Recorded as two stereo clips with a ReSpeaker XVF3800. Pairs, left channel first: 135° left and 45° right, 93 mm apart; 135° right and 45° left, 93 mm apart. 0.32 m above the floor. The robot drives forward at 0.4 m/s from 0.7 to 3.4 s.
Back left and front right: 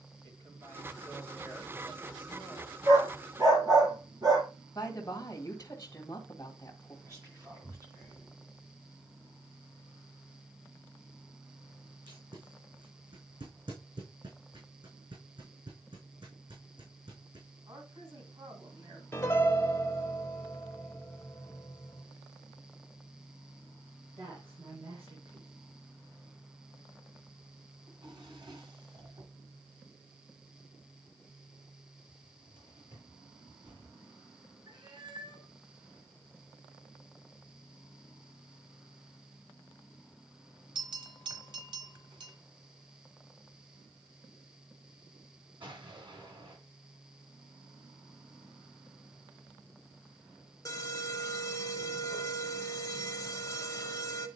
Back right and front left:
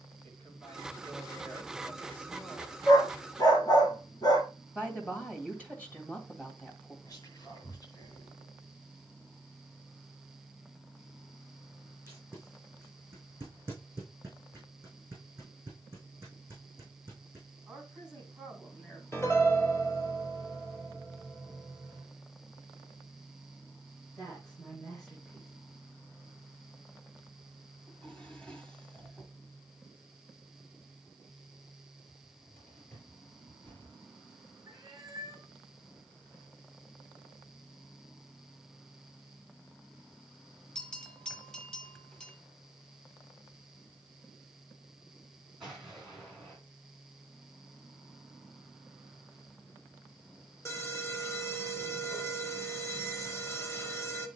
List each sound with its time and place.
0.2 s a woman speaking: 65° right, 3.5 m; by 2.8 s 80° right, 3.5 m
2.9 s a dog barking: 80° right, 1.8 m; by 4.5 s 90° right, 1.8 m
4.8 s a woman speaking: 165° left, 1.6 m
7.0 s whispering: 95° right, 2 m
12.1 s tape being pulled: 25° right, 5 m
17.7 s a woman speaking: 30° right, 3.5 m
19.1 s a piano: straight behind, 1.3 m
24.2 s a woman speaking: 45° right, 4.5 m
27.9 s a drawer: 55° right, 1.4 m
32.1 s a cupboard door: 55° right, 4.5 m
34.7 s a cat meowing: 15° right, 2 m
40.8 s a bell: 55° right, 1.2 m
45.6 s an explosion: 45° right, 4 m
50.6 s an alarm: 175° left, 0.9 m